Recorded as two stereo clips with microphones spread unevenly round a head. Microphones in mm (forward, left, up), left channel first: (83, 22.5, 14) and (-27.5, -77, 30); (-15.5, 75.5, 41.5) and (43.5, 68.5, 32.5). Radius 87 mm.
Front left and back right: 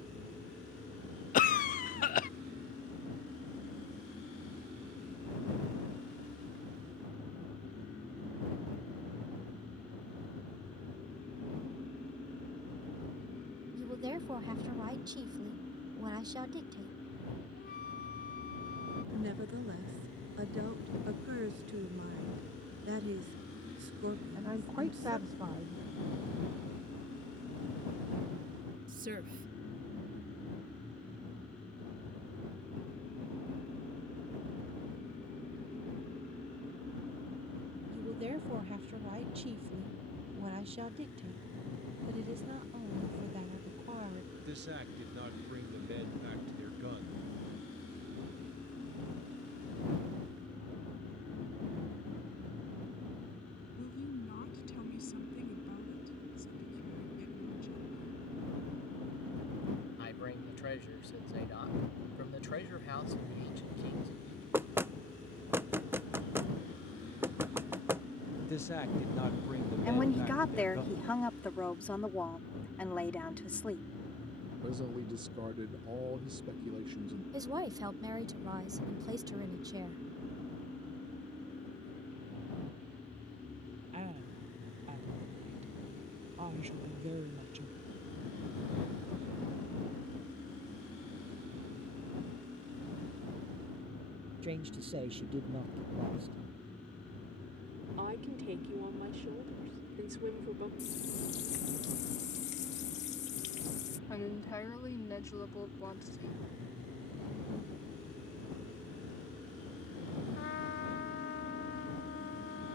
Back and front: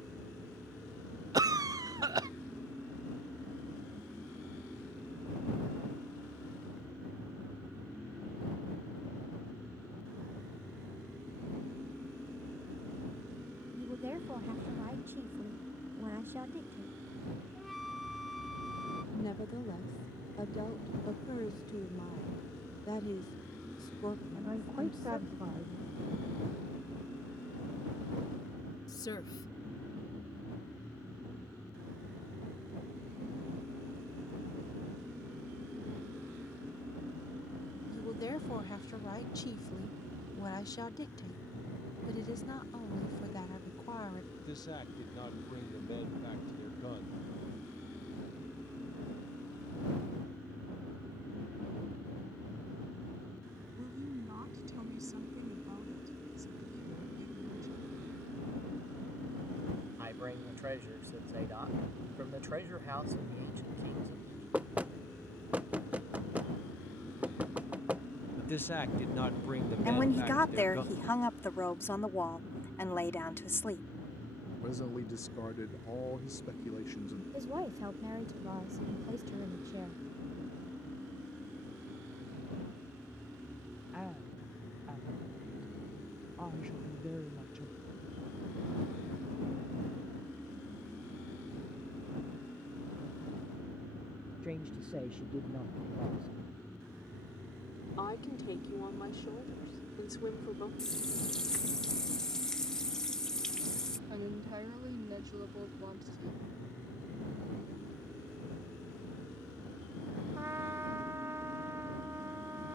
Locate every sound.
1.3 s a cough: 10° left
13.8 s a woman speaking: 75° right
17.6 s a flute: 85° left
19.1 s a woman speaking: 150° right
24.4 s a woman speaking: 75° right
28.9 s a woman speaking: 175° left
37.9 s a woman speaking: 160° left
44.3 s a man speaking: 165° right
53.8 s a woman speaking: 20° left
60.0 s a man speaking: 35° left
64.5 s knocking: 85° right
68.4 s a man speaking: 120° left
69.8 s a woman speaking: 125° left
74.6 s a man speaking: 165° left
77.3 s a woman speaking: 75° right
83.9 s a woman speaking: 95° right
94.4 s a man speaking: 95° right
98.0 s a woman speaking: 170° left
100.8 s a running tap: 95° left
104.1 s a woman speaking: 30° right
110.3 s a trumpet: 35° left